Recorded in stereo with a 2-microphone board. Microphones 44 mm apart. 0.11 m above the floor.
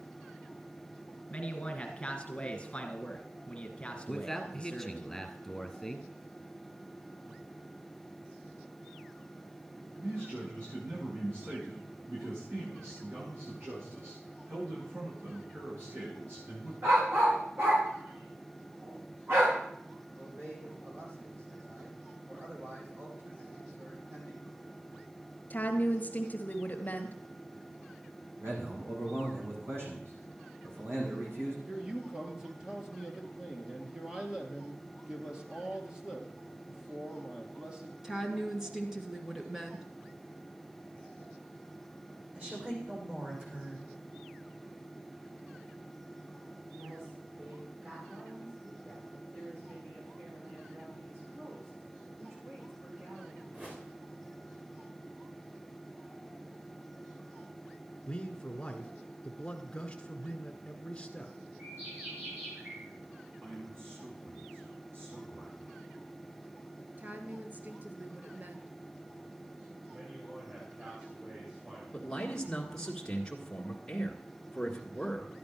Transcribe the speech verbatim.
Many a one hath cast away his final word when he hath cast away. Without hitching, laughed Dorothy. These judges could never be mistaken, because Themis, the goddess of justice, held in front of them a pair of scales and with Tad knew instinctively what it meant. Redhelm overwhelmed him with questions, but Philander refused. Here you comes and tells me of a thing, and here I let him give us all the slip before my blessed... Tad knew instinctively what it meant. I shall think no more of her. Bleeding for life, the blood gushed from him at every step. I am so pleased, so glad. Tad knew instinctively what it meant. Many one have cast away his final. But light is not the substantial form of air, for if it were,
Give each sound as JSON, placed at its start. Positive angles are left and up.
{"t": 1.3, "sound": "a man speaking", "side_deg": 25, "distance_m": 1.8}
{"t": 4.1, "sound": "a man speaking", "side_deg": 5, "distance_m": 1.6}
{"t": 10.0, "sound": "a man speaking", "side_deg": -85, "distance_m": 9.5}
{"t": 16.8, "sound": "a dog barking", "side_deg": -70, "distance_m": 6.0}
{"t": 20.2, "sound": "a man speaking", "side_deg": -65, "distance_m": 4.5}
{"t": 25.5, "sound": "a woman speaking", "side_deg": 45, "distance_m": 1.5}
{"t": 28.4, "sound": "a man speaking", "side_deg": -75, "distance_m": 4.5}
{"t": 31.6, "sound": "a man speaking", "side_deg": -20, "distance_m": 2.0}
{"t": 38.0, "sound": "a woman speaking", "side_deg": -10, "distance_m": 1.8}
{"t": 42.4, "sound": "a woman speaking", "side_deg": -45, "distance_m": 6.0}
{"t": 46.7, "sound": "a woman speaking", "side_deg": -45, "distance_m": 4.5}
{"t": 49.3, "sound": "a woman speaking", "side_deg": -80, "distance_m": 9.5}
{"t": 53.5, "sound": "a whoosh", "side_deg": -40, "distance_m": 4.0}
{"t": 58.1, "sound": "a man speaking", "side_deg": 20, "distance_m": 1.2}
{"t": 61.6, "sound": "a bird", "side_deg": -65, "distance_m": 6.5}
{"t": 63.4, "sound": "a man speaking", "side_deg": -60, "distance_m": 5.5}
{"t": 67.0, "sound": "a woman speaking", "side_deg": -40, "distance_m": 1.6}
{"t": 69.9, "sound": "a man speaking", "side_deg": -40, "distance_m": 6.5}
{"t": 71.9, "sound": "a man speaking", "side_deg": 15, "distance_m": 1.8}